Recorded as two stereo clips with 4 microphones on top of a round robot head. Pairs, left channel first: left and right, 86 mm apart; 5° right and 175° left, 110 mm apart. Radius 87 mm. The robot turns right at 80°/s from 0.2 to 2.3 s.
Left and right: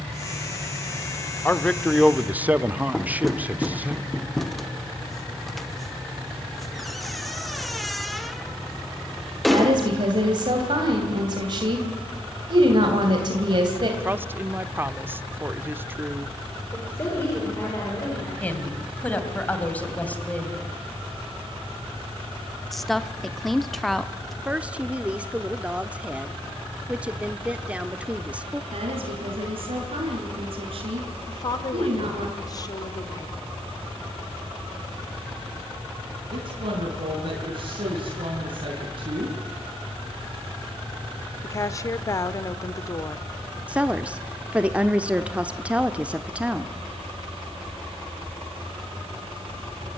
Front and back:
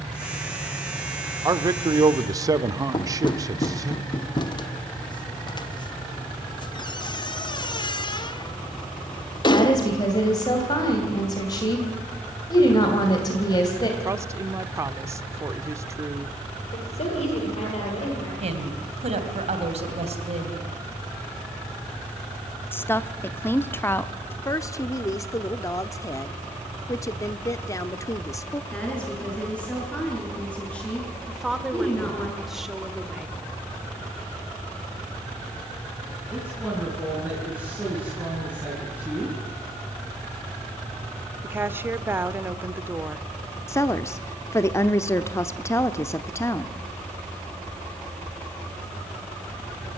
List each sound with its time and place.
1.4 s a man speaking: 140° left, 1.0 m; by 3.9 s 150° right, 1.0 m
2.9 s knocking: straight ahead, 1.1 m
9.5 s a woman speaking: 60° right, 3 m
14.0 s a woman speaking: 140° right, 0.9 m
16.7 s a woman speaking: 25° left, 9 m
18.4 s a woman speaking: 160° left, 3.5 m
22.7 s a woman speaking: 5° left, 0.8 m
24.4 s a woman speaking: 30° right, 0.9 m
28.7 s a woman speaking: 85° right, 6.5 m
31.3 s a woman speaking: 90° left, 1.7 m
36.3 s a woman speaking: 105° right, 5 m
41.4 s a woman speaking: 115° left, 1.2 m
43.7 s a woman speaking: 30° right, 0.8 m